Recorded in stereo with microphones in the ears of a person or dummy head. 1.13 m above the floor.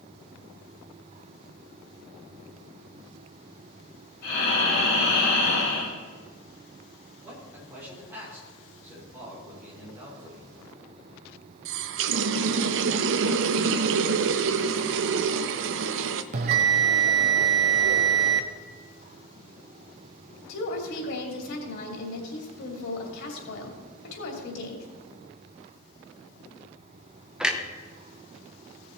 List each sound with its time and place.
4.2 s breathing: 55° left (ahead or behind), 4 m
7.2 s a man speaking: 10° right (ahead or behind), 4.5 m
11.7 s a running tap: 70° right (ahead or behind), 0.6 m
16.3 s a bell: 35° right (ahead or behind), 0.6 m
20.5 s a woman speaking: 70° left (ahead or behind), 3 m
27.4 s a clunk: centre (ahead or behind), 0.8 m